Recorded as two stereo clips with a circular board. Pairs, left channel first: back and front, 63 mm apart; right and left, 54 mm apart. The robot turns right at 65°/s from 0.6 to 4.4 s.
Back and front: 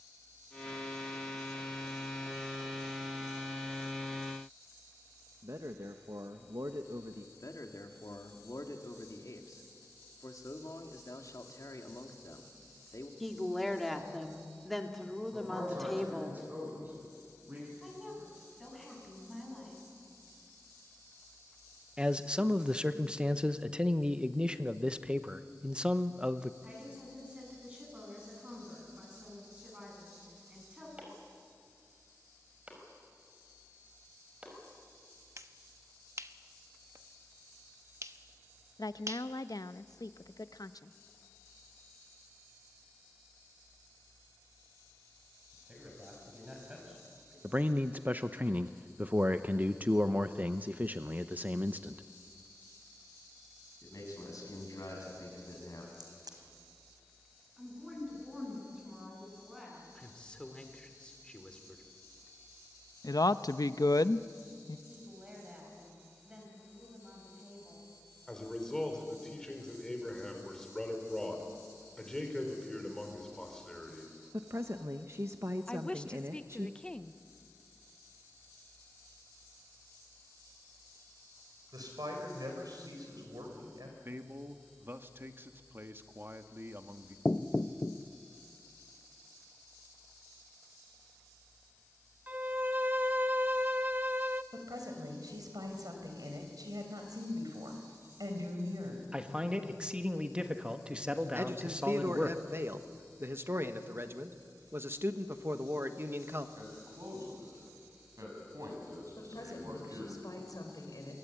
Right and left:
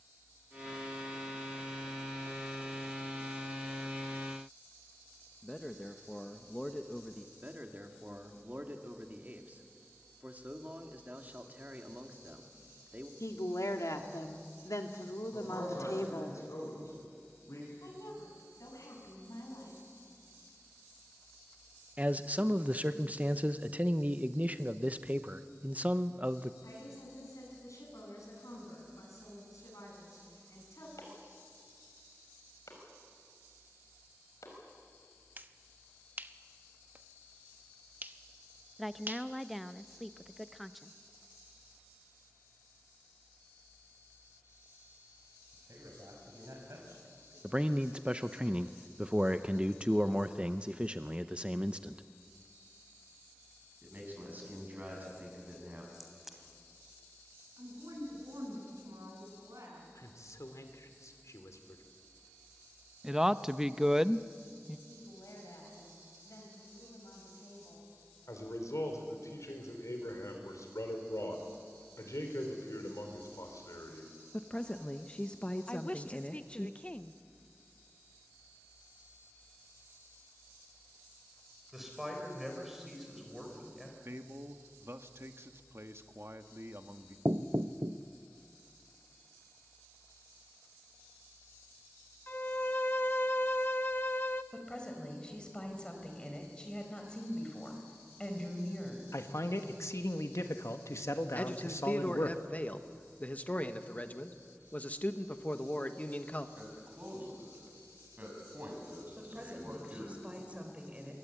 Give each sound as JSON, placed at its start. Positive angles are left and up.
{"t": 5.4, "sound": "a man speaking", "azimuth_deg": -5, "distance_m": 1.1}
{"t": 7.4, "sound": "a man speaking", "azimuth_deg": 150, "distance_m": 2.0}
{"t": 13.2, "sound": "a woman speaking", "azimuth_deg": -90, "distance_m": 2.0}
{"t": 15.3, "sound": "a man speaking", "azimuth_deg": -60, "distance_m": 9.5}
{"t": 17.8, "sound": "a woman speaking", "azimuth_deg": -90, "distance_m": 8.0}
{"t": 22.0, "sound": "a man speaking", "azimuth_deg": 60, "distance_m": 0.8}
{"t": 26.6, "sound": "a woman speaking", "azimuth_deg": -75, "distance_m": 9.0}
{"t": 31.0, "sound": "chopping", "azimuth_deg": -70, "distance_m": 5.5}
{"t": 35.4, "sound": "a finger snap", "azimuth_deg": 40, "distance_m": 1.0}
{"t": 38.8, "sound": "a woman speaking", "azimuth_deg": 180, "distance_m": 0.8}
{"t": 45.5, "sound": "a man speaking", "azimuth_deg": 75, "distance_m": 5.0}
{"t": 47.4, "sound": "a man speaking", "azimuth_deg": 40, "distance_m": 0.6}
{"t": 53.8, "sound": "a man speaking", "azimuth_deg": 150, "distance_m": 7.0}
{"t": 55.9, "sound": "a crack", "azimuth_deg": 5, "distance_m": 2.5}
{"t": 57.6, "sound": "a woman speaking", "azimuth_deg": 85, "distance_m": 8.5}
{"t": 60.0, "sound": "a man speaking", "azimuth_deg": -105, "distance_m": 2.5}
{"t": 63.0, "sound": "a woman speaking", "azimuth_deg": 170, "distance_m": 0.7}
{"t": 64.9, "sound": "a woman speaking", "azimuth_deg": -75, "distance_m": 5.0}
{"t": 68.3, "sound": "a man speaking", "azimuth_deg": -100, "distance_m": 4.0}
{"t": 74.3, "sound": "a woman speaking", "azimuth_deg": -25, "distance_m": 0.9}
{"t": 75.7, "sound": "a woman speaking", "azimuth_deg": -120, "distance_m": 0.8}
{"t": 81.7, "sound": "a man speaking", "azimuth_deg": 5, "distance_m": 5.5}
{"t": 84.0, "sound": "a man speaking", "azimuth_deg": 55, "distance_m": 1.2}
{"t": 87.2, "sound": "knocking", "azimuth_deg": 120, "distance_m": 0.7}
{"t": 92.3, "sound": "a violin", "azimuth_deg": -55, "distance_m": 0.9}
{"t": 94.5, "sound": "a woman speaking", "azimuth_deg": -15, "distance_m": 4.5}
{"t": 99.1, "sound": "a man speaking", "azimuth_deg": -75, "distance_m": 1.4}
{"t": 101.3, "sound": "a man speaking", "azimuth_deg": -35, "distance_m": 1.3}
{"t": 106.6, "sound": "a man speaking", "azimuth_deg": 35, "distance_m": 7.0}
{"t": 109.2, "sound": "a woman speaking", "azimuth_deg": 155, "distance_m": 4.5}